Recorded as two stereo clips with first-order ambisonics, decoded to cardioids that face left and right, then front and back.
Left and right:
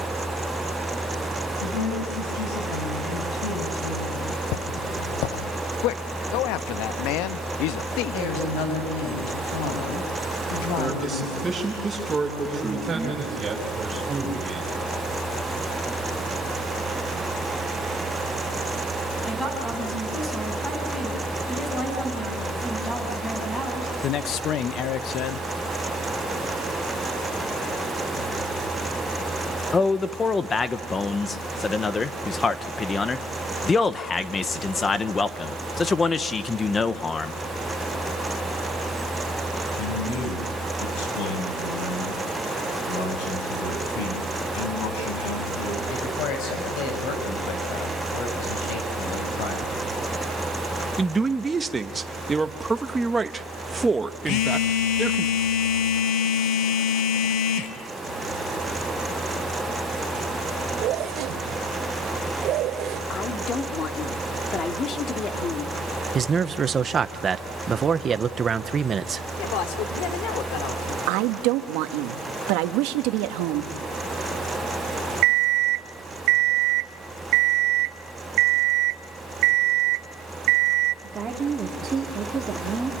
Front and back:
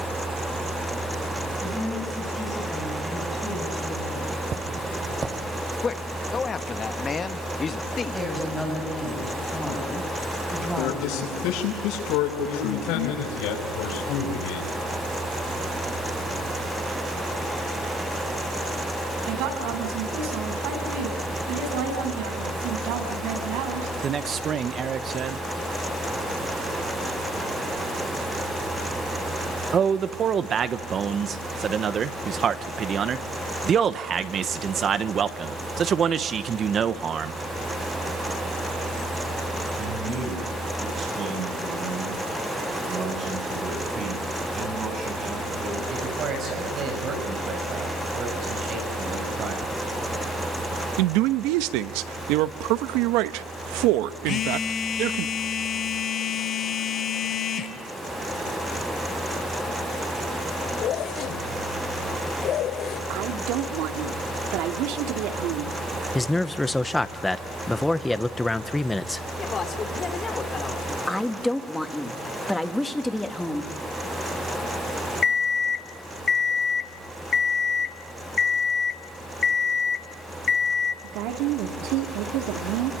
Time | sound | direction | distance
1.6 | a woman speaking | 95° left | 7 m
4.5 | footsteps | 115° left | 2.5 m
5.8 | a man speaking | 70° left | 1.0 m
8.1 | a woman speaking | 90° left | 6 m
10.8 | a man speaking | straight ahead | 8 m
12.4 | a man speaking | 25° right | 5.5 m
19.3 | a woman speaking | 165° left | 9.5 m
24.0 | a man speaking | 125° left | 0.9 m
29.7 | a man speaking | 150° left | 0.9 m
39.8 | a man speaking | 115° left | 8.5 m
45.9 | a man speaking | 125° left | 7 m
51.0 | a man speaking | 165° right | 1.0 m
54.3 | a phone buzzing | 60° left | 1.2 m
60.8 | a zipper | 50° right | 2 m
63.1 | a woman speaking | 155° left | 2.5 m
66.2 | a man speaking | 75° right | 0.7 m
69.4 | a woman speaking | 65° left | 3 m
71.1 | a woman speaking | 85° right | 1.6 m
75.2 | an alarm clock | 70° right | 1.0 m
81.0 | a woman speaking | 160° right | 2.5 m